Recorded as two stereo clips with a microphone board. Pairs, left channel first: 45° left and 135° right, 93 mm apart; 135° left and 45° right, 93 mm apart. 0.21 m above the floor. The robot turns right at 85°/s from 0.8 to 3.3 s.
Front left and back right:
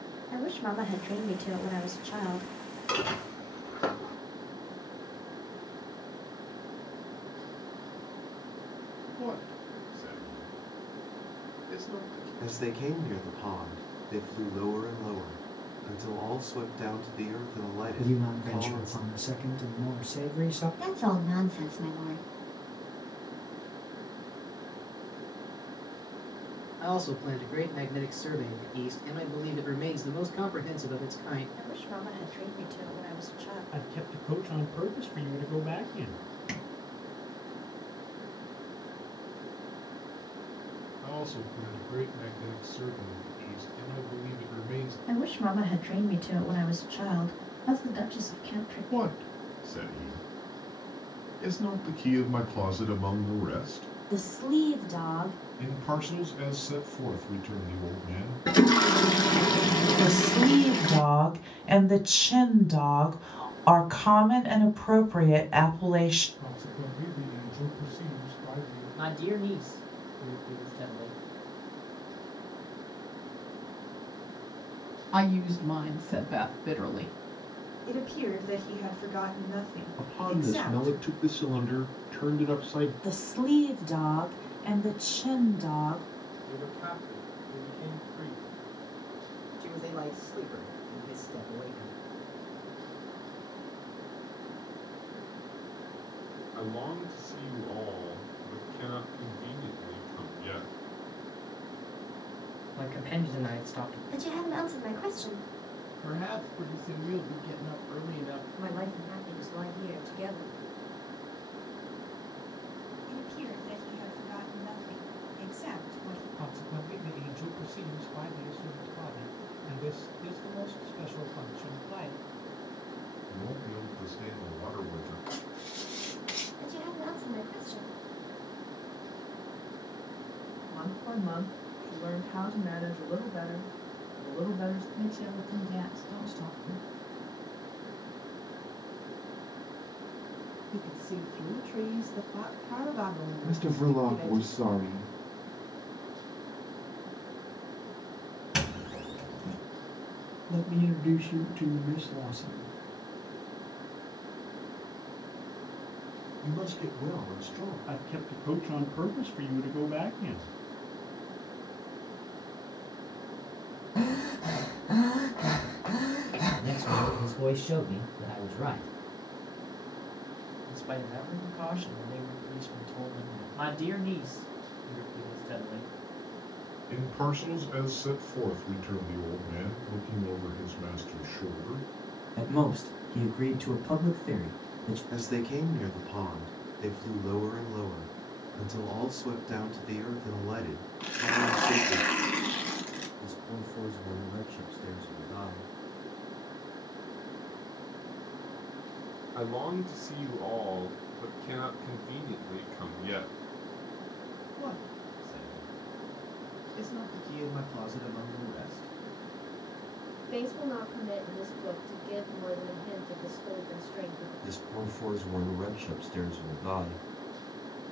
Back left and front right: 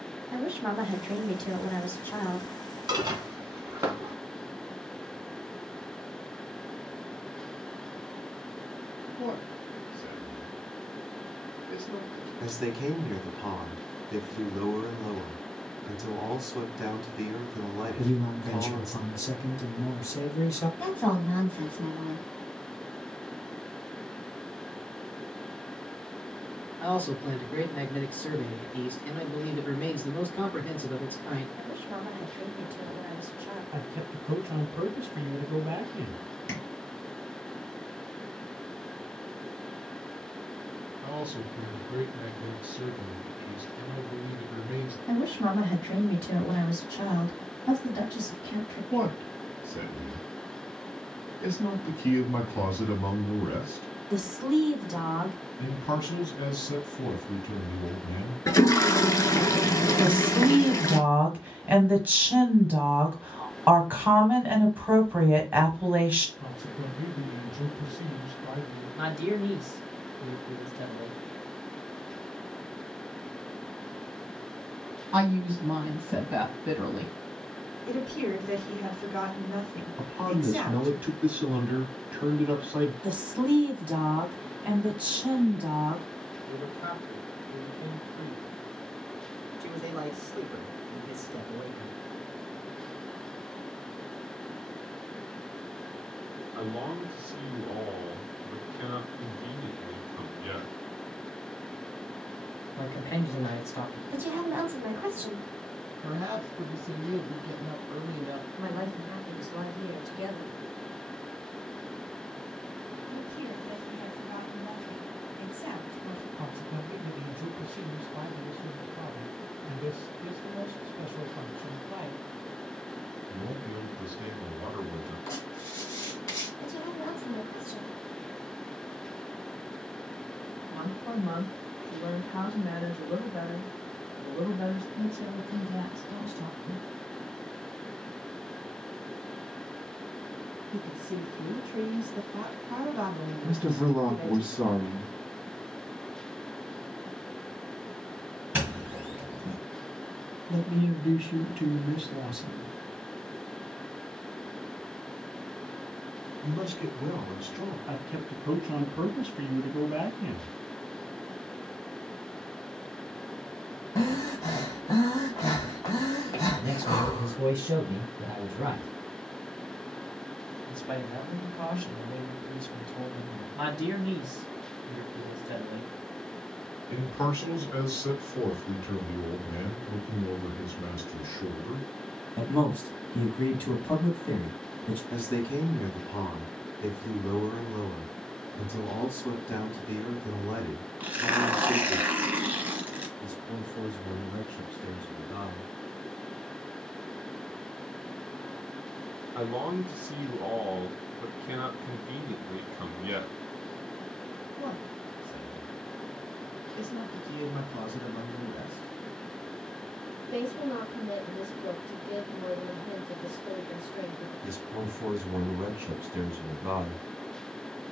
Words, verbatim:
I wish Mama had trained me to it when I was a child. What? He said. It's not good. As they came near the pond, they flew lower and lower, until all swept down to the earth and alighted. Would you not venture upon the second and more savory supper? That's all nonsense, my lord. I also planned a great magnetic survey of the East, and I believe it remains the most comprehensive of its kind. I wish Mama had trained me to it when I was a child. I kept a coach on purpose for you to go back in. I also planned a great magnetic survey of the East, and I believe it remains... I wish Mama had trained me to it when I was a child. How's the Duchess of Kent... What? Said he. Is not the key of my closet among the rest? The sleeve, dog. In parcels as set forth, returned the old man. The sleeve dog and the chin dog are common and appropriate appellations. Consequently, the angel perceives by the... My dear niece, he repeated steadily. I used mine, said Beth bitterly. It appeared that he had forgotten nothing. Upon except... this, Melek took the cylinder, turned it upside... The sleeve dog and the chin dog. They were captive. They became free. She was a light sleeper, and his step awakened. I long to see you all, but cannot conveniently come yet. My companions and I had stopped. But you haven't answered my question. Perhaps pretty soon you'll be getting up early enough. My life and happiness lie here together. It appeared that he had forgotten nothing, except what... Consequently, the angel perceives by the assumed body, and this is the most special function of life. You won't be able to stay in the water with her. But you haven't answered my question. Month by month, she learned how to manage a little better, and a little better... Mitchell, let them dance. Don't stop them. He could see through the trees the fat caravan owner. Mister Verloc was sorry. Let me introduce you to Miss Lawson. You must get well and strong. I kept a coach on purpose for you to go back in. Next moment, his voice showed me that I was right. In spite of every precaution, the neighboring policeman told him that... My dear niece, he repeated steadily. In parcels as set forth, returned the old man, looking over his master's shoulder. At most, he agreed to a public ferry, which... As they came near the pond, they flew lower and lower, until all swept down to the earth and alighted. These cold floors of our new lecture upstairs will die. I long to see you all, but cannot conveniently come yet. What? Said he. Is not the key of my closet among the rest? Space will not permit in this book to give more than a hint of the scope and strength of... This poor four's worn wretch upstairs will die.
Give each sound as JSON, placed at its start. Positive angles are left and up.
{"t": 0.3, "sound": "a woman speaking", "azimuth_deg": 5, "distance_m": 1.0}
{"t": 2.9, "sound": "dishes clattering", "azimuth_deg": -25, "distance_m": 1.2}
{"t": 9.2, "sound": "a man speaking", "azimuth_deg": -175, "distance_m": 1.4}
{"t": 12.4, "sound": "a man speaking", "azimuth_deg": -135, "distance_m": 1.2}
{"t": 18.0, "sound": "a man speaking", "azimuth_deg": 110, "distance_m": 1.5}
{"t": 20.8, "sound": "a woman speaking", "azimuth_deg": 110, "distance_m": 1.2}
{"t": 26.8, "sound": "a man speaking", "azimuth_deg": 75, "distance_m": 1.5}
{"t": 31.6, "sound": "a woman speaking", "azimuth_deg": -45, "distance_m": 1.1}
{"t": 33.7, "sound": "a man speaking", "azimuth_deg": -35, "distance_m": 1.0}
{"t": 36.5, "sound": "tapping", "azimuth_deg": 155, "distance_m": 1.5}
{"t": 41.0, "sound": "a man speaking", "azimuth_deg": 5, "distance_m": 1.5}
{"t": 45.1, "sound": "a woman speaking", "azimuth_deg": 90, "distance_m": 1.7}
{"t": 48.9, "sound": "a man speaking", "azimuth_deg": 115, "distance_m": 1.4}
{"t": 54.1, "sound": "a woman speaking", "azimuth_deg": 40, "distance_m": 1.6}
{"t": 55.6, "sound": "a man speaking", "azimuth_deg": 130, "distance_m": 1.5}
{"t": 58.5, "sound": "a toilet flushing", "azimuth_deg": 85, "distance_m": 0.5}
{"t": 60.0, "sound": "a woman speaking", "azimuth_deg": -65, "distance_m": 1.2}
{"t": 66.4, "sound": "a man speaking", "azimuth_deg": 45, "distance_m": 2.0}
{"t": 69.0, "sound": "a man speaking", "azimuth_deg": -130, "distance_m": 1.6}
{"t": 75.1, "sound": "a woman speaking", "azimuth_deg": -75, "distance_m": 1.6}
{"t": 77.9, "sound": "a woman speaking", "azimuth_deg": 55, "distance_m": 2.5}
{"t": 80.0, "sound": "a man speaking", "azimuth_deg": -5, "distance_m": 1.0}
{"t": 83.0, "sound": "a woman speaking", "azimuth_deg": 5, "distance_m": 1.0}
{"t": 86.5, "sound": "a man speaking", "azimuth_deg": 180, "distance_m": 1.7}
{"t": 89.6, "sound": "a man speaking", "azimuth_deg": -135, "distance_m": 2.5}
{"t": 96.5, "sound": "a man speaking", "azimuth_deg": 20, "distance_m": 2.5}
{"t": 102.8, "sound": "a man speaking", "azimuth_deg": 115, "distance_m": 1.3}
{"t": 104.1, "sound": "a woman speaking", "azimuth_deg": -65, "distance_m": 1.2}
{"t": 106.0, "sound": "a woman speaking", "azimuth_deg": -5, "distance_m": 1.5}
{"t": 108.6, "sound": "a woman speaking", "azimuth_deg": -125, "distance_m": 1.8}
{"t": 113.1, "sound": "a woman speaking", "azimuth_deg": 130, "distance_m": 1.7}
{"t": 116.4, "sound": "a man speaking", "azimuth_deg": -65, "distance_m": 1.1}
{"t": 123.3, "sound": "a man speaking", "azimuth_deg": 15, "distance_m": 1.3}
{"t": 125.3, "sound": "writing", "azimuth_deg": 100, "distance_m": 2.0}
{"t": 126.6, "sound": "a woman speaking", "azimuth_deg": 165, "distance_m": 2.0}
{"t": 130.7, "sound": "a woman speaking", "azimuth_deg": 60, "distance_m": 1.0}
{"t": 134.9, "sound": "a woman speaking", "azimuth_deg": -35, "distance_m": 1.4}
{"t": 140.7, "sound": "a woman speaking", "azimuth_deg": -105, "distance_m": 1.4}
{"t": 143.4, "sound": "a man speaking", "azimuth_deg": -110, "distance_m": 1.7}
{"t": 148.5, "sound": "a doorbell", "azimuth_deg": -60, "distance_m": 1.5}
{"t": 150.5, "sound": "a man speaking", "azimuth_deg": -120, "distance_m": 1.4}
{"t": 156.4, "sound": "a man speaking", "azimuth_deg": -130, "distance_m": 1.5}
{"t": 157.9, "sound": "a man speaking", "azimuth_deg": -110, "distance_m": 1.4}
{"t": 163.9, "sound": "breathing", "azimuth_deg": 80, "distance_m": 1.8}
{"t": 166.6, "sound": "a man speaking", "azimuth_deg": 5, "distance_m": 1.3}
{"t": 170.7, "sound": "a man speaking", "azimuth_deg": -175, "distance_m": 1.1}
{"t": 173.6, "sound": "a man speaking", "azimuth_deg": -120, "distance_m": 1.3}
{"t": 176.9, "sound": "a man speaking", "azimuth_deg": 180, "distance_m": 2.0}
{"t": 182.4, "sound": "a man speaking", "azimuth_deg": 105, "distance_m": 1.1}
{"t": 185.1, "sound": "a man speaking", "azimuth_deg": 145, "distance_m": 1.6}
{"t": 191.0, "sound": "tearing paper", "azimuth_deg": 5, "distance_m": 0.7}
{"t": 193.2, "sound": "a man speaking", "azimuth_deg": 65, "distance_m": 2.5}
{"t": 199.3, "sound": "a man speaking", "azimuth_deg": -110, "distance_m": 1.4}
{"t": 204.6, "sound": "a man speaking", "azimuth_deg": 85, "distance_m": 2.0}
{"t": 210.3, "sound": "a woman speaking", "azimuth_deg": 110, "distance_m": 1.5}
{"t": 214.4, "sound": "a man speaking", "azimuth_deg": -45, "distance_m": 1.3}